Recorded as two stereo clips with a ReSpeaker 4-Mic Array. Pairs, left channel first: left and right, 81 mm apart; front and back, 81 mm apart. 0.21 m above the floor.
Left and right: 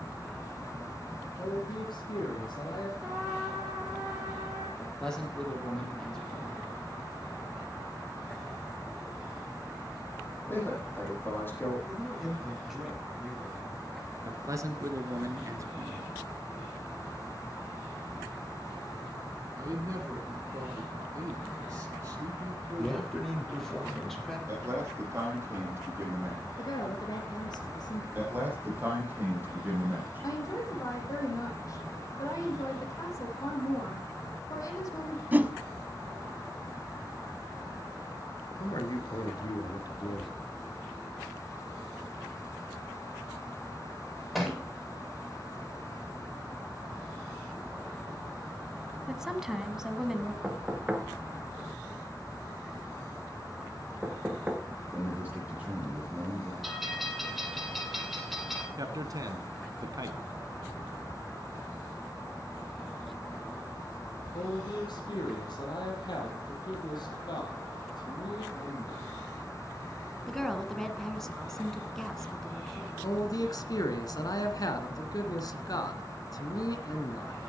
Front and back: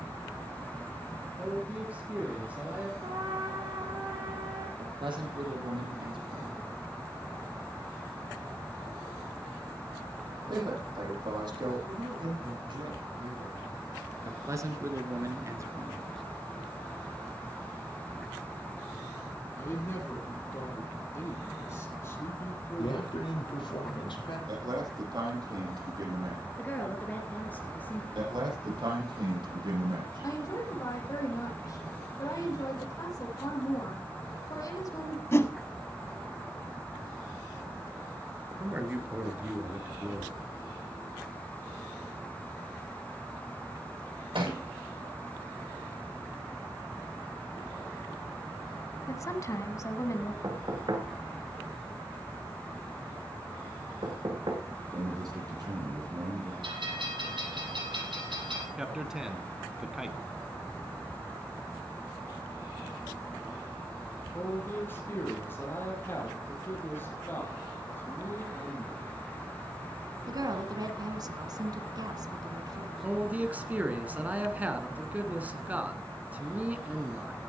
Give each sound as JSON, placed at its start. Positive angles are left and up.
{"t": 1.4, "sound": "a man speaking", "azimuth_deg": 110, "distance_m": 4.0}
{"t": 3.0, "sound": "a trumpet", "azimuth_deg": -155, "distance_m": 8.0}
{"t": 4.8, "sound": "a man speaking", "azimuth_deg": 170, "distance_m": 7.0}
{"t": 10.5, "sound": "a man speaking", "azimuth_deg": 155, "distance_m": 8.0}
{"t": 11.9, "sound": "a man speaking", "azimuth_deg": -175, "distance_m": 4.5}
{"t": 14.2, "sound": "a man speaking", "azimuth_deg": -135, "distance_m": 2.5}
{"t": 19.6, "sound": "a man speaking", "azimuth_deg": -50, "distance_m": 2.5}
{"t": 22.8, "sound": "a man speaking", "azimuth_deg": 5, "distance_m": 5.5}
{"t": 24.5, "sound": "a man speaking", "azimuth_deg": -145, "distance_m": 7.0}
{"t": 26.6, "sound": "a woman speaking", "azimuth_deg": 70, "distance_m": 2.5}
{"t": 28.1, "sound": "a man speaking", "azimuth_deg": -155, "distance_m": 7.5}
{"t": 30.2, "sound": "a woman speaking", "azimuth_deg": 45, "distance_m": 8.0}
{"t": 35.3, "sound": "a whoosh", "azimuth_deg": -35, "distance_m": 1.0}
{"t": 38.6, "sound": "a man speaking", "azimuth_deg": 115, "distance_m": 3.0}
{"t": 44.4, "sound": "a thud", "azimuth_deg": 180, "distance_m": 8.5}
{"t": 49.1, "sound": "a woman speaking", "azimuth_deg": -10, "distance_m": 1.4}
{"t": 50.4, "sound": "knocking", "azimuth_deg": -165, "distance_m": 2.0}
{"t": 54.9, "sound": "a man speaking", "azimuth_deg": -155, "distance_m": 3.0}
{"t": 56.6, "sound": "a bell", "azimuth_deg": 180, "distance_m": 7.0}
{"t": 58.8, "sound": "a man speaking", "azimuth_deg": -100, "distance_m": 1.7}
{"t": 64.3, "sound": "a man speaking", "azimuth_deg": 65, "distance_m": 5.0}
{"t": 70.3, "sound": "a woman speaking", "azimuth_deg": 175, "distance_m": 1.9}
{"t": 73.0, "sound": "a man speaking", "azimuth_deg": 115, "distance_m": 2.0}